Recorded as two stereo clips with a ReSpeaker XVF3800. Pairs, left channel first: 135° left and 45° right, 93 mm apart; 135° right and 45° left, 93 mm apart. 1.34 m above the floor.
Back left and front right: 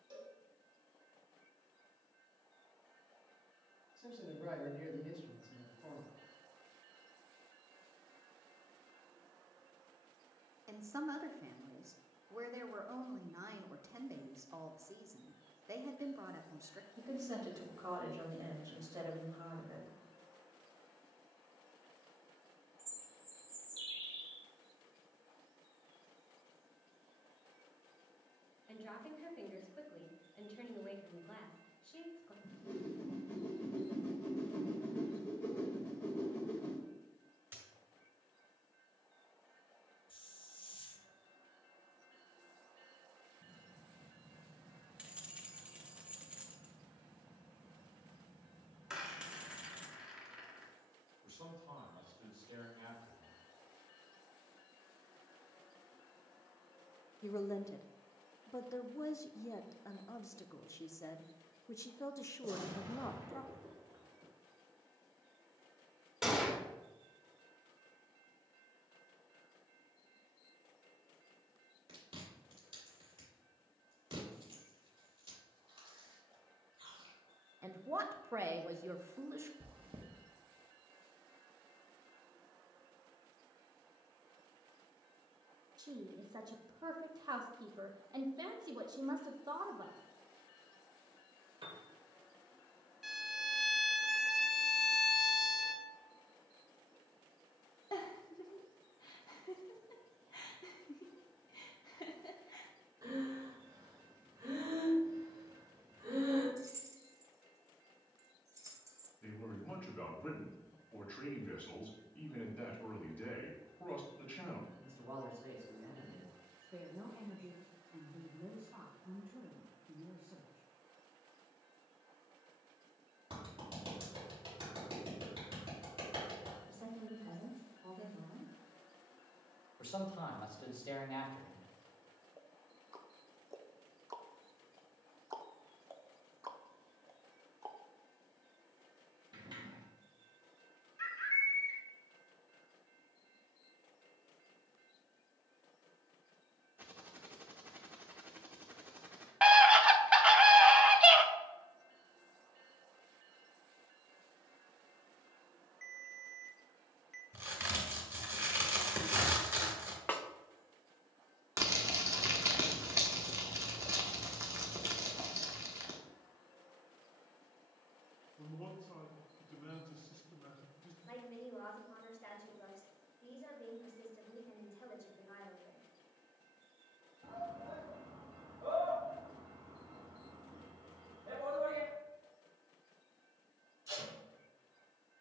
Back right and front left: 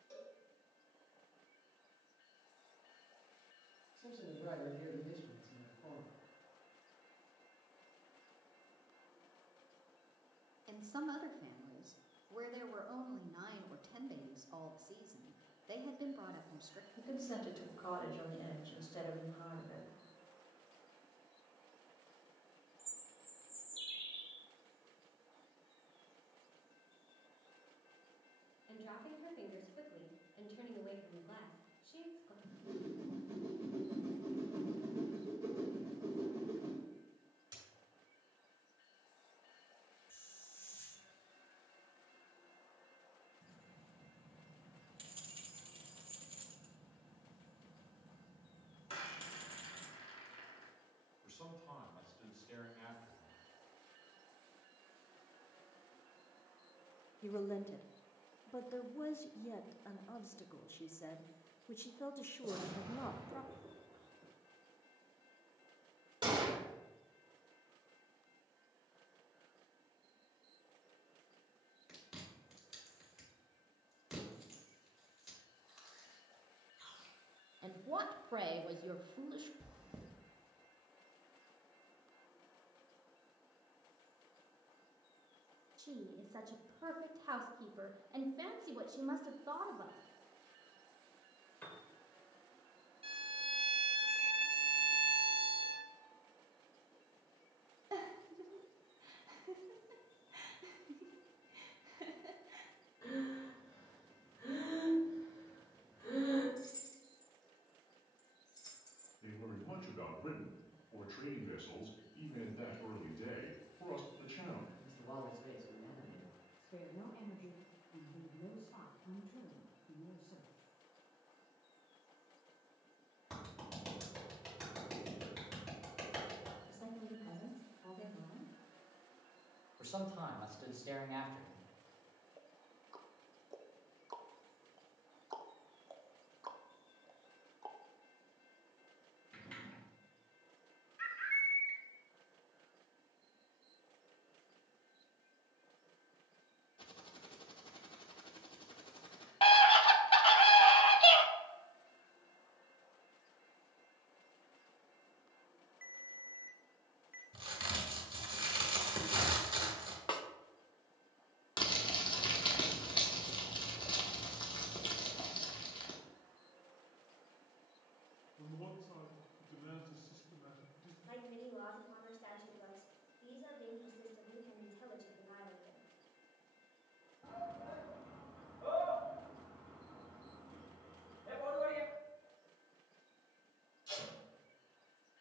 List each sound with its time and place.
0.1 s a cowbell: 80° right, 1.9 m
4.0 s a man speaking: 125° right, 3.5 m
10.7 s a woman speaking: 10° left, 0.7 m
17.0 s a woman speaking: 95° right, 1.9 m
22.8 s a bird: 45° right, 2.5 m
28.7 s a woman speaking: 150° right, 1.8 m
32.4 s a whoosh: 85° left, 1.3 m
37.5 s a dropped coin: 15° left, 1.6 m
40.1 s a hiss: 155° left, 0.7 m
43.4 s keys jangling: 30° left, 0.7 m
48.9 s a rattle: 130° right, 1.7 m
51.2 s a man speaking: 55° right, 2.5 m
57.2 s a woman speaking: 175° left, 0.5 m
62.4 s an explosion: 5° left, 1.3 m
66.2 s a gunshot: 40° left, 1.4 m
71.9 s chewing: 40° right, 3 m
77.6 s a woman speaking: 15° left, 0.6 m
79.6 s chewing: 35° right, 0.9 m
85.8 s a woman speaking: straight ahead, 0.9 m
91.6 s a piano: 65° right, 1.2 m
93.0 s a violin: 45° left, 0.6 m
97.9 s a giggle: 95° left, 0.9 m
103.0 s breathing: 85° right, 2 m
106.6 s keys jangling: 95° right, 1.0 m
109.2 s a man speaking: 150° right, 3 m
114.8 s a man speaking: 105° right, 3.5 m
116.6 s a woman speaking: 115° right, 0.9 m
123.3 s a clap: 50° right, 3.5 m
126.7 s a woman speaking: 80° right, 1.9 m
129.8 s a man speaking: 100° left, 1.7 m
132.4 s ticking: 5° left, 0.6 m
139.3 s a sliding door: 60° right, 0.9 m
141.0 s a bird: 165° left, 1.1 m
146.8 s typing on a keyboard: 115° right, 0.9 m
149.4 s a scream: 125° right, 0.8 m
155.8 s a ringtone: 60° left, 0.6 m
157.3 s a crack: 15° left, 1.4 m
160.1 s a snare drum: 155° right, 0.6 m
161.6 s crumpling: 105° right, 0.9 m
168.4 s a man speaking: 150° right, 2.5 m
171.1 s a woman speaking: 160° right, 2 m
177.2 s a shout: 65° right, 2.5 m
183.9 s tape being pulled: 95° right, 3.5 m